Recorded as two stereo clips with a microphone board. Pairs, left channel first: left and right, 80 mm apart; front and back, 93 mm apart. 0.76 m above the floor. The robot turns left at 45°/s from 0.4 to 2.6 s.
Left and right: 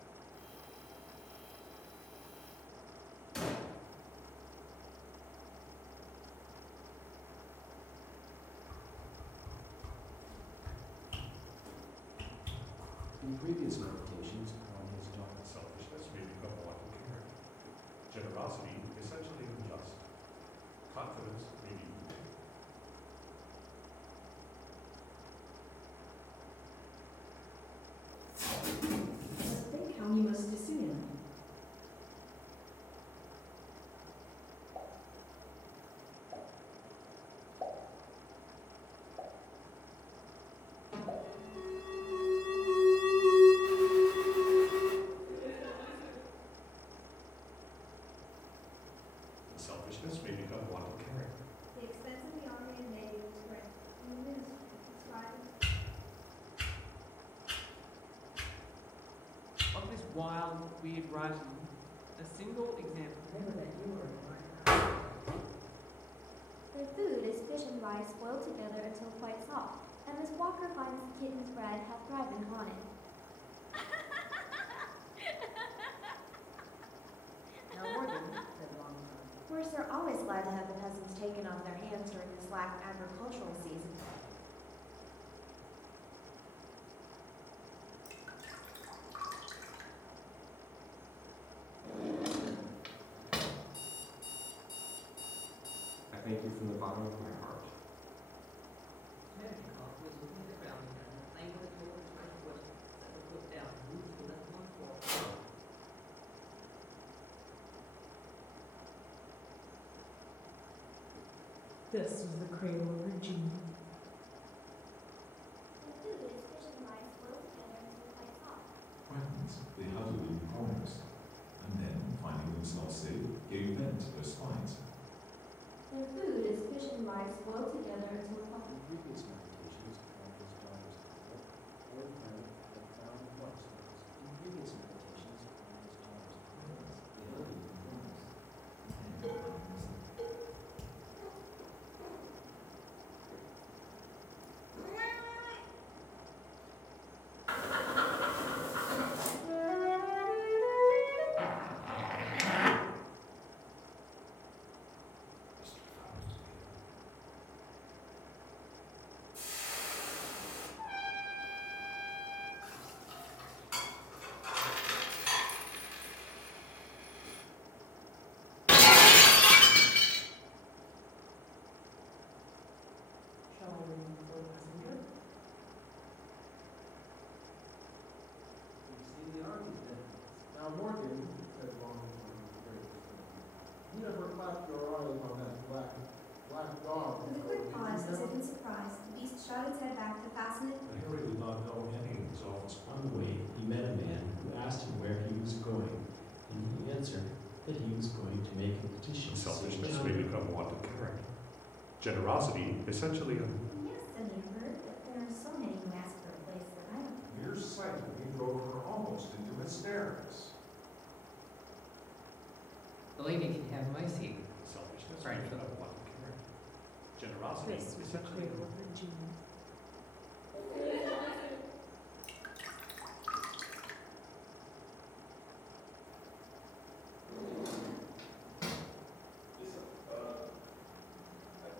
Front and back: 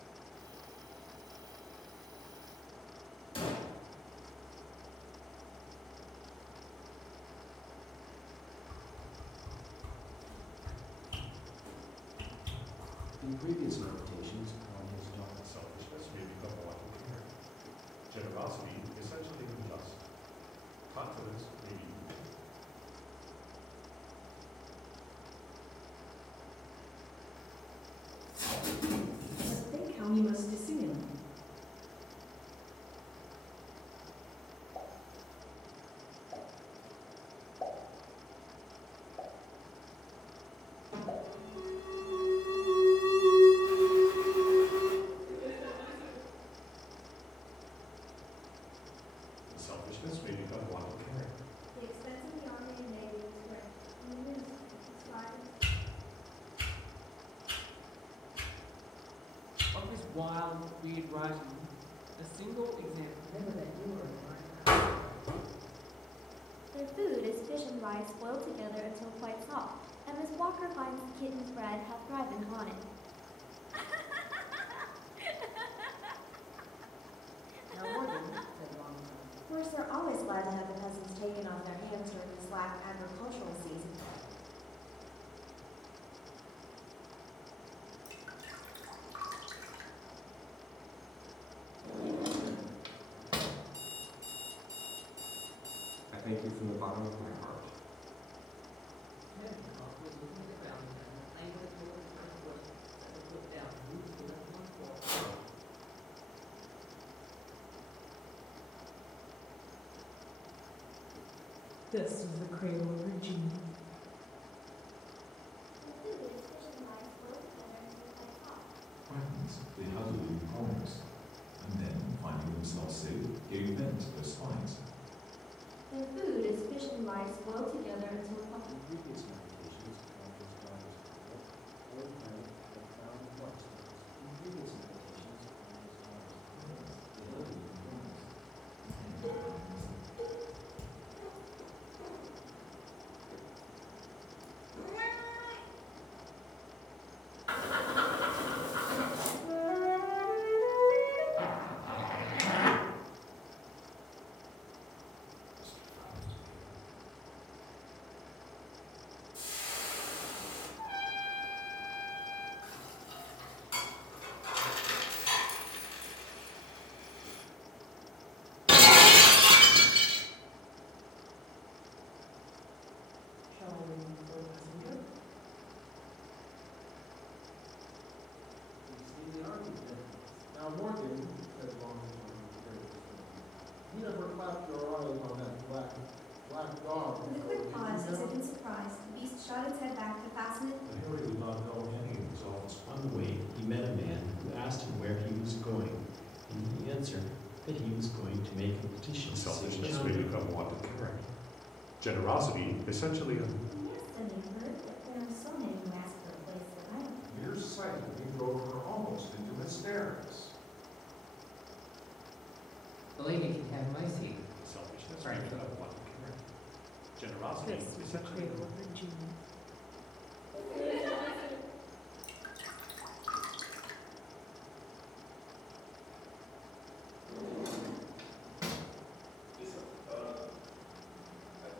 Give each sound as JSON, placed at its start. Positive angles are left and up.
{"t": 3.4, "sound": "a gunshot", "azimuth_deg": 10, "distance_m": 0.9}
{"t": 8.7, "sound": "a whoosh", "azimuth_deg": -145, "distance_m": 1.4}
{"t": 13.2, "sound": "a man speaking", "azimuth_deg": -45, "distance_m": 1.1}
{"t": 15.4, "sound": "a man speaking", "azimuth_deg": -145, "distance_m": 1.4}
{"t": 22.1, "sound": "a microwave", "azimuth_deg": 120, "distance_m": 0.8}
{"t": 28.1, "sound": "tape being pulled", "azimuth_deg": 40, "distance_m": 3.0}
{"t": 29.5, "sound": "a woman speaking", "azimuth_deg": 115, "distance_m": 1.1}
{"t": 34.8, "sound": "a pop", "azimuth_deg": -40, "distance_m": 0.9}
{"t": 40.9, "sound": "an alarm", "azimuth_deg": -175, "distance_m": 2.5}
{"t": 45.1, "sound": "laughter", "azimuth_deg": 155, "distance_m": 1.6}
{"t": 49.5, "sound": "a man speaking", "azimuth_deg": 5, "distance_m": 1.5}
{"t": 51.8, "sound": "a woman speaking", "azimuth_deg": 25, "distance_m": 1.8}
{"t": 55.6, "sound": "a whoosh", "azimuth_deg": -170, "distance_m": 1.6}
{"t": 59.7, "sound": "a woman speaking", "azimuth_deg": 165, "distance_m": 0.9}
{"t": 63.2, "sound": "a man speaking", "azimuth_deg": 130, "distance_m": 2.5}
{"t": 64.7, "sound": "a door slam", "azimuth_deg": -10, "distance_m": 2.5}
{"t": 66.7, "sound": "a woman speaking", "azimuth_deg": -120, "distance_m": 0.7}
{"t": 73.7, "sound": "laughter", "azimuth_deg": 150, "distance_m": 0.5}
{"t": 77.7, "sound": "a man speaking", "azimuth_deg": 155, "distance_m": 0.8}
{"t": 79.5, "sound": "a woman speaking", "azimuth_deg": -15, "distance_m": 1.0}
{"t": 84.0, "sound": "a gunshot", "azimuth_deg": 35, "distance_m": 2.0}
{"t": 88.0, "sound": "dripping", "azimuth_deg": -135, "distance_m": 0.9}
{"t": 91.8, "sound": "a drawer", "azimuth_deg": -165, "distance_m": 0.8}
{"t": 93.7, "sound": "an alarm clock", "azimuth_deg": 125, "distance_m": 0.7}
{"t": 96.1, "sound": "a man speaking", "azimuth_deg": -135, "distance_m": 1.5}
{"t": 99.3, "sound": "a man speaking", "azimuth_deg": -155, "distance_m": 2.5}
{"t": 105.0, "sound": "chopping", "azimuth_deg": 5, "distance_m": 3.0}
{"t": 111.9, "sound": "a woman speaking", "azimuth_deg": 45, "distance_m": 0.7}
{"t": 115.8, "sound": "a woman speaking", "azimuth_deg": -5, "distance_m": 1.3}
{"t": 119.1, "sound": "a man speaking", "azimuth_deg": 145, "distance_m": 1.8}
{"t": 125.9, "sound": "a woman speaking", "azimuth_deg": 85, "distance_m": 1.8}
{"t": 128.7, "sound": "a man speaking", "azimuth_deg": 50, "distance_m": 1.0}
{"t": 134.2, "sound": "a man speaking", "azimuth_deg": 20, "distance_m": 1.1}
{"t": 136.5, "sound": "a man speaking", "azimuth_deg": 170, "distance_m": 1.9}
{"t": 138.9, "sound": "dishes clattering", "azimuth_deg": -5, "distance_m": 3.0}
{"t": 141.2, "sound": "a cat meowing", "azimuth_deg": 45, "distance_m": 1.2}
{"t": 147.5, "sound": "breathing", "azimuth_deg": -135, "distance_m": 1.3}
{"t": 149.4, "sound": "a flute", "azimuth_deg": 10, "distance_m": 0.9}
{"t": 151.4, "sound": "a zipper", "azimuth_deg": 0, "distance_m": 0.8}
{"t": 155.6, "sound": "whispering", "azimuth_deg": -170, "distance_m": 3.0}
{"t": 159.3, "sound": "frying", "azimuth_deg": 20, "distance_m": 3.0}
{"t": 160.8, "sound": "a trumpet", "azimuth_deg": 10, "distance_m": 1.3}
{"t": 162.6, "sound": "dishes clattering", "azimuth_deg": -10, "distance_m": 2.5}
{"t": 164.6, "sound": "a dropped coin", "azimuth_deg": -20, "distance_m": 0.9}
{"t": 168.7, "sound": "breaking glass", "azimuth_deg": 160, "distance_m": 0.8}
{"t": 173.5, "sound": "a woman speaking", "azimuth_deg": 140, "distance_m": 2.0}
{"t": 178.9, "sound": "a man speaking", "azimuth_deg": -155, "distance_m": 1.9}
{"t": 180.5, "sound": "a man speaking", "azimuth_deg": 135, "distance_m": 2.0}
{"t": 187.2, "sound": "a woman speaking", "azimuth_deg": 130, "distance_m": 2.5}
{"t": 190.9, "sound": "a man speaking", "azimuth_deg": 175, "distance_m": 2.5}
{"t": 192.9, "sound": "a man speaking", "azimuth_deg": 95, "distance_m": 2.0}
{"t": 199.3, "sound": "a man speaking", "azimuth_deg": -35, "distance_m": 0.8}
{"t": 203.6, "sound": "a woman speaking", "azimuth_deg": -170, "distance_m": 3.0}
{"t": 207.2, "sound": "a man speaking", "azimuth_deg": 40, "distance_m": 3.0}
{"t": 213.2, "sound": "a man speaking", "azimuth_deg": -5, "distance_m": 1.2}
{"t": 214.6, "sound": "a man speaking", "azimuth_deg": -120, "distance_m": 0.9}
{"t": 217.7, "sound": "a woman speaking", "azimuth_deg": -65, "distance_m": 0.6}
{"t": 220.5, "sound": "laughter", "azimuth_deg": 90, "distance_m": 0.9}
{"t": 222.2, "sound": "dripping", "azimuth_deg": 20, "distance_m": 0.7}
{"t": 227.3, "sound": "a drawer", "azimuth_deg": 130, "distance_m": 1.7}
{"t": 229.6, "sound": "running footsteps", "azimuth_deg": 90, "distance_m": 1.4}